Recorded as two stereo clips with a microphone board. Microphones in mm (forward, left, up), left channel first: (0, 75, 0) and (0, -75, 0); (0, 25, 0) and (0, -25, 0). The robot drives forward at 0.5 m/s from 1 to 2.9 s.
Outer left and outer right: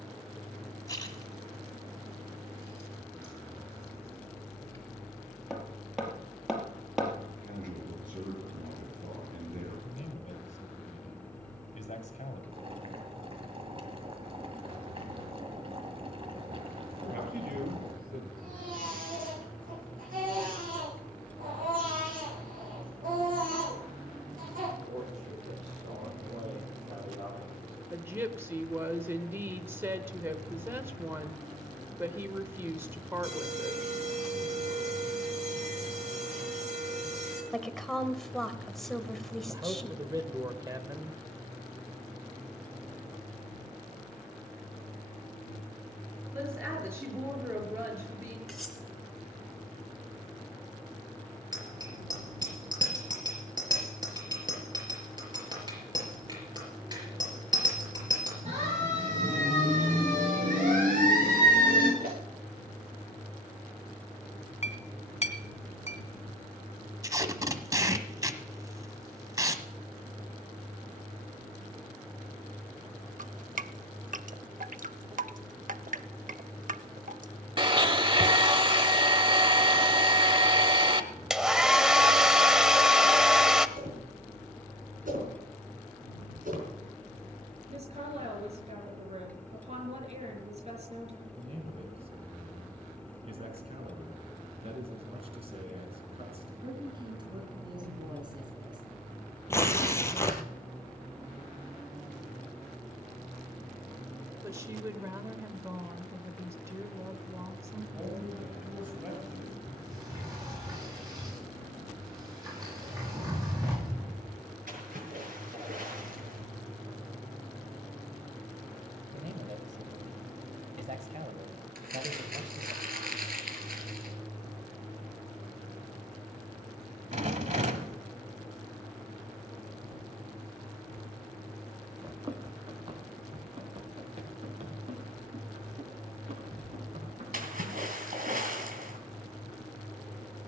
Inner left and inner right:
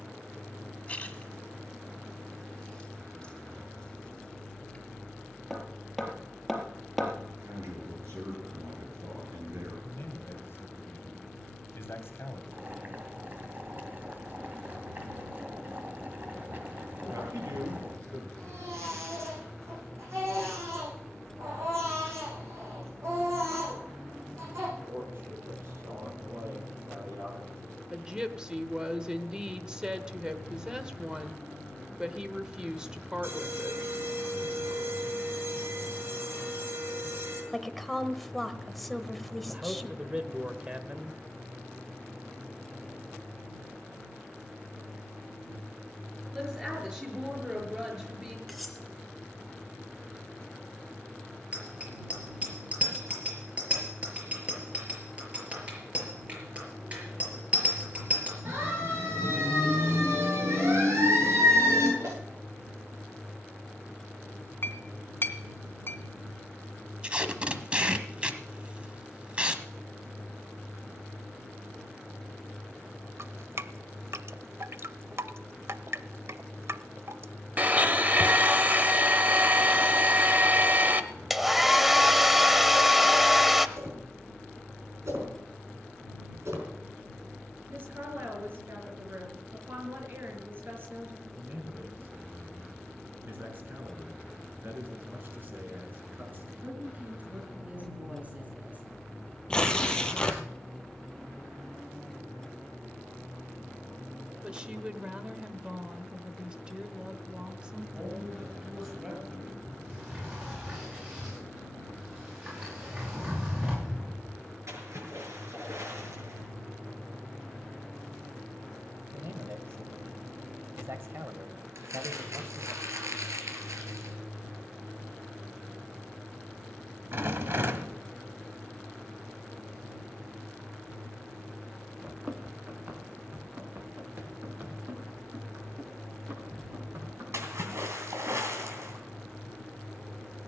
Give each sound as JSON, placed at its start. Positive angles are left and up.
{"t": 0.9, "sound": "a splash", "side_deg": 25, "distance_m": 2.0}
{"t": 5.5, "sound": "hammering", "side_deg": -5, "distance_m": 3.5}
{"t": 7.3, "sound": "a man speaking", "side_deg": -65, "distance_m": 7.5}
{"t": 9.8, "sound": "a man speaking", "side_deg": 55, "distance_m": 2.5}
{"t": 12.5, "sound": "boiling", "side_deg": -40, "distance_m": 2.0}
{"t": 17.0, "sound": "a man speaking", "side_deg": -80, "distance_m": 7.0}
{"t": 18.4, "sound": "a baby crying", "side_deg": -65, "distance_m": 9.5}
{"t": 24.8, "sound": "a man speaking", "side_deg": -50, "distance_m": 9.5}
{"t": 27.9, "sound": "a woman speaking", "side_deg": -15, "distance_m": 1.2}
{"t": 33.2, "sound": "an alarm", "side_deg": -50, "distance_m": 4.0}
{"t": 37.5, "sound": "a woman speaking", "side_deg": 0, "distance_m": 1.2}
{"t": 39.5, "sound": "a man speaking", "side_deg": -25, "distance_m": 1.3}
{"t": 46.3, "sound": "a woman speaking", "side_deg": -15, "distance_m": 7.0}
{"t": 48.5, "sound": "cutlery clinking", "side_deg": 0, "distance_m": 3.0}
{"t": 51.5, "sound": "a bicycle bell", "side_deg": -30, "distance_m": 5.5}
{"t": 58.5, "sound": "a siren", "side_deg": -50, "distance_m": 10.0}
{"t": 62.0, "sound": "a pop", "side_deg": -70, "distance_m": 8.0}
{"t": 64.6, "sound": "a clink", "side_deg": 50, "distance_m": 2.5}
{"t": 67.0, "sound": "tape being pulled", "side_deg": -25, "distance_m": 1.2}
{"t": 73.2, "sound": "dripping", "side_deg": -60, "distance_m": 0.5}
{"t": 77.6, "sound": "a blender", "side_deg": -35, "distance_m": 0.9}
{"t": 81.3, "sound": "a hair dryer", "side_deg": -5, "distance_m": 0.8}
{"t": 83.8, "sound": "a whoosh", "side_deg": -65, "distance_m": 4.5}
{"t": 87.7, "sound": "a woman speaking", "side_deg": -45, "distance_m": 5.0}
{"t": 91.3, "sound": "a man speaking", "side_deg": -40, "distance_m": 4.5}
{"t": 96.6, "sound": "a woman speaking", "side_deg": -30, "distance_m": 4.0}
{"t": 99.5, "sound": "tearing paper", "side_deg": 20, "distance_m": 1.7}
{"t": 104.4, "sound": "a woman speaking", "side_deg": -20, "distance_m": 1.3}
{"t": 107.9, "sound": "a man speaking", "side_deg": -10, "distance_m": 7.5}
{"t": 109.6, "sound": "a sliding door", "side_deg": -25, "distance_m": 9.5}
{"t": 114.7, "sound": "a splash", "side_deg": -65, "distance_m": 6.5}
{"t": 119.1, "sound": "a man speaking", "side_deg": -55, "distance_m": 1.6}
{"t": 121.8, "sound": "crumpling", "side_deg": -80, "distance_m": 3.5}
{"t": 127.1, "sound": "a rattle", "side_deg": -50, "distance_m": 1.1}
{"t": 132.0, "sound": "running footsteps", "side_deg": -25, "distance_m": 1.7}
{"t": 137.3, "sound": "a splash", "side_deg": -65, "distance_m": 3.0}